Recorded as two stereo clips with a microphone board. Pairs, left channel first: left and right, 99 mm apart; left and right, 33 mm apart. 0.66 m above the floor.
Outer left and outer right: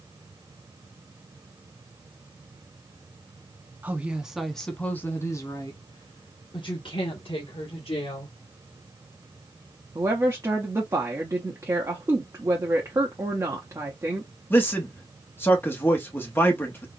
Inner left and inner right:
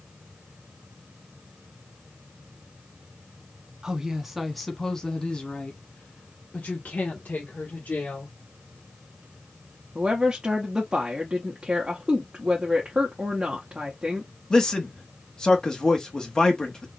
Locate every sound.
3.8 s a woman speaking: 20° right (ahead or behind), 1.0 m; by 8.3 s 70° left (ahead or behind), 2.5 m
9.9 s a woman speaking: 35° right (ahead or behind), 0.8 m
14.5 s a man speaking: 20° left (ahead or behind), 0.9 m